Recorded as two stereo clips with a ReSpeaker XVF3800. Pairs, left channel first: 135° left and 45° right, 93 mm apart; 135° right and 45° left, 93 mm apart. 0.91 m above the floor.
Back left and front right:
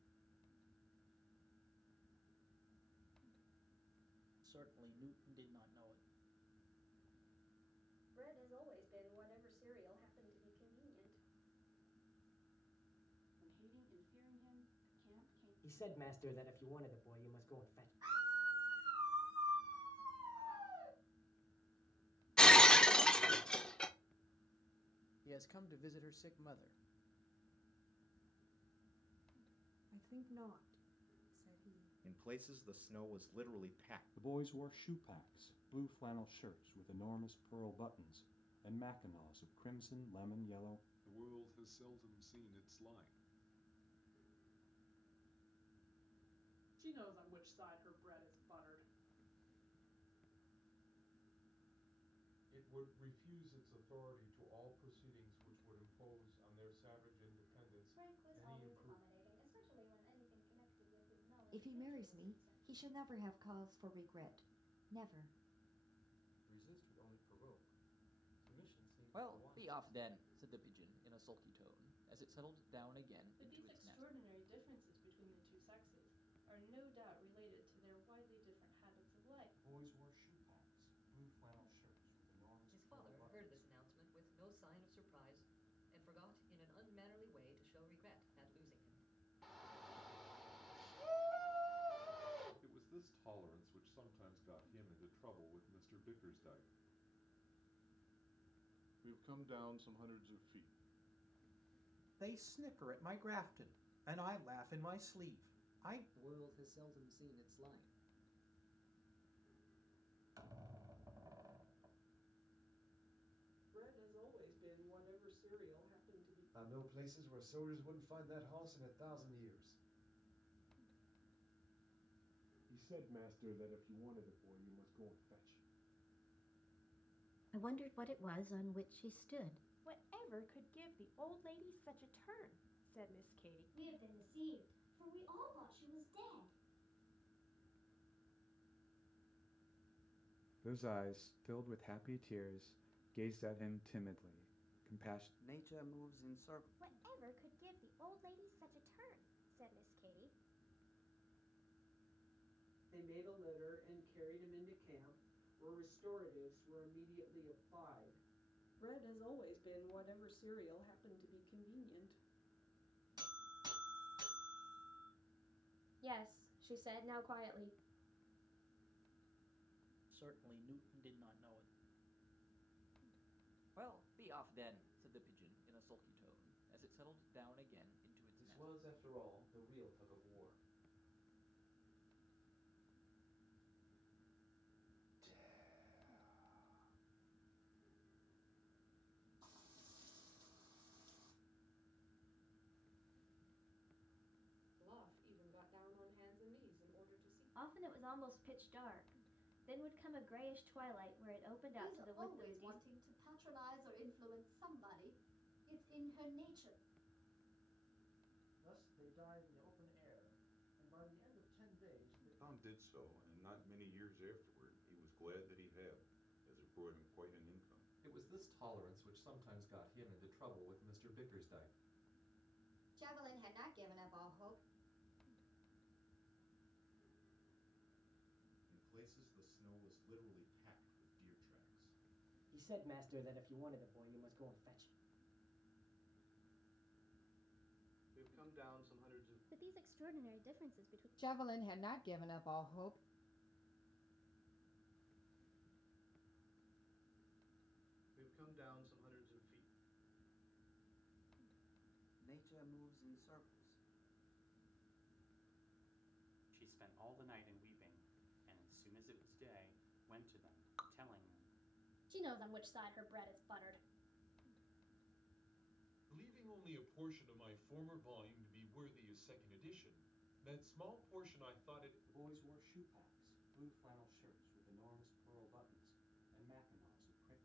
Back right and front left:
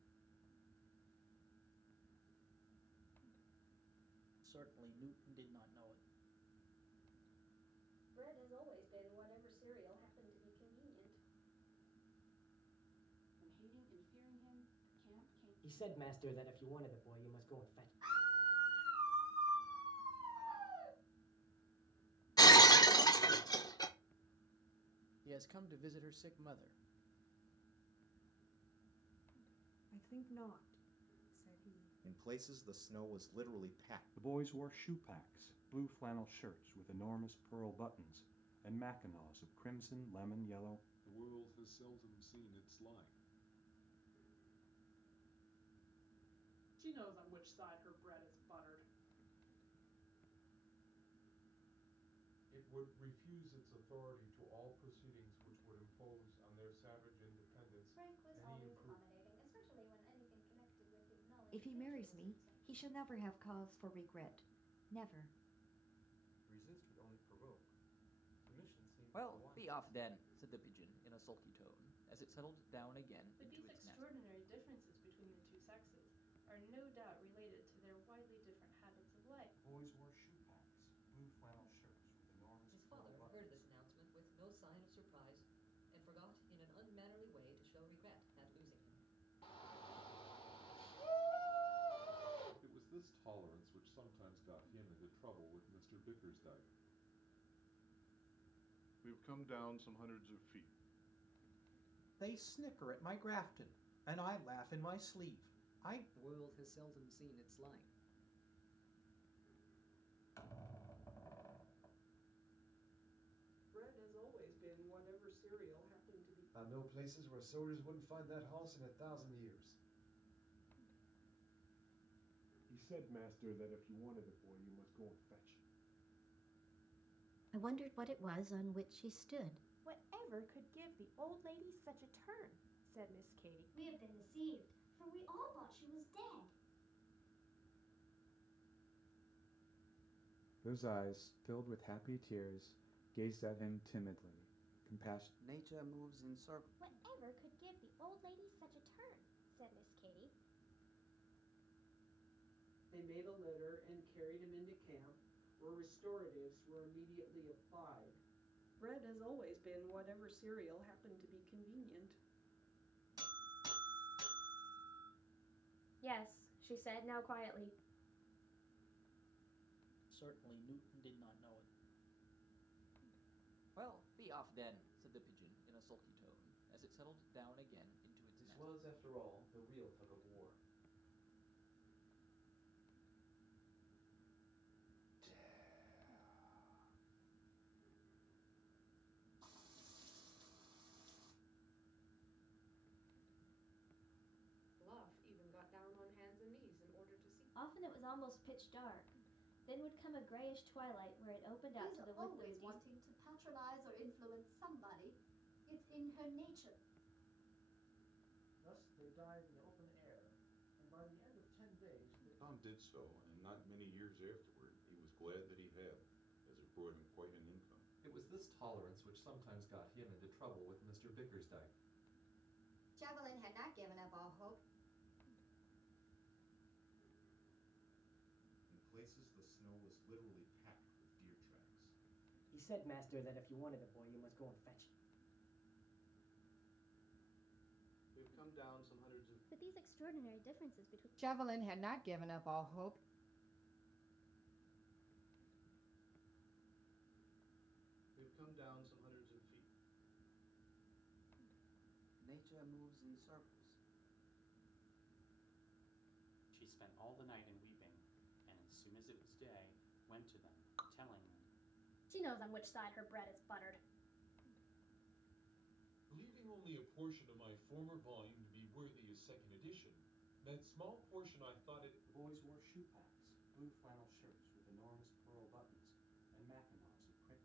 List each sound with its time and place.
4.4 s a man speaking: 5° right, 1.3 m
8.2 s a woman speaking: 15° left, 4.5 m
13.4 s a woman speaking: 5° left, 7 m
15.6 s a man speaking: 165° right, 2 m
18.0 s a scream: straight ahead, 7 m
22.4 s breaking glass: 145° right, 0.6 m
25.2 s a man speaking: 85° left, 0.8 m
29.9 s a woman speaking: 85° right, 1.3 m
32.0 s a man speaking: 25° left, 1.0 m
34.2 s a man speaking: 155° left, 0.6 m
41.0 s a man speaking: 135° right, 1.5 m
46.8 s a woman speaking: straight ahead, 3 m
52.5 s a man speaking: 10° right, 5.5 m
58.0 s a woman speaking: 35° right, 4 m
61.5 s a woman speaking: 65° right, 0.9 m
66.5 s a man speaking: 165° left, 2.5 m
69.1 s a man speaking: 85° right, 0.8 m
73.4 s a woman speaking: 20° right, 4 m
79.6 s a man speaking: 80° right, 3 m
82.7 s a man speaking: 35° left, 2.5 m
89.4 s a shout: 135° right, 2.5 m
92.6 s a man speaking: 40° left, 1.5 m
99.0 s a man speaking: 60° right, 1.0 m
102.2 s a man speaking: 95° right, 1.3 m
106.2 s a man speaking: 55° right, 1.2 m
110.4 s a squeak: 85° right, 1.2 m
113.7 s a woman speaking: 20° right, 4 m
116.5 s a man speaking: straight ahead, 4 m
122.7 s a man speaking: 15° right, 1.3 m
127.5 s a woman speaking: 110° left, 0.8 m
129.8 s a woman speaking: 80° left, 1.0 m
133.7 s a woman speaking: 50° right, 4 m
140.6 s a man speaking: 145° right, 0.6 m
145.4 s a man speaking: 80° left, 0.8 m
146.8 s a woman speaking: 15° left, 1.2 m
152.9 s a woman speaking: 5° left, 7 m
158.8 s a woman speaking: 125° left, 2 m
163.2 s a buzzer: straight ahead, 6.5 m
166.0 s a woman speaking: 70° right, 1.5 m
170.1 s a man speaking: 115° right, 1.3 m
173.8 s a man speaking: 15° left, 1.0 m
178.4 s a man speaking: straight ahead, 4.5 m
185.2 s whispering: 5° left, 4.5 m
189.4 s frying: 5° left, 8 m
194.8 s a woman speaking: 40° right, 4 m
197.6 s a woman speaking: 115° right, 2 m
201.8 s a woman speaking: 5° right, 4.5 m
208.6 s a man speaking: 10° right, 6 m
212.4 s a man speaking: 15° left, 1.9 m
218.0 s a man speaking: straight ahead, 6 m
223.0 s a woman speaking: 10° right, 4 m
228.7 s a man speaking: 10° right, 7 m
232.5 s a man speaking: 80° right, 1.9 m
238.2 s a man speaking: 115° right, 3 m
239.5 s a woman speaking: 90° right, 0.6 m
241.2 s a woman speaking: 130° left, 0.5 m
248.2 s a man speaking: 25° left, 4 m
252.2 s a man speaking: 80° left, 1.6 m
256.5 s a man speaking: 110° right, 1.7 m
260.8 s dripping: 35° left, 0.7 m
262.1 s a woman speaking: 75° right, 1.3 m
266.1 s a man speaking: 35° left, 3.5 m
272.1 s a man speaking: 5° right, 6 m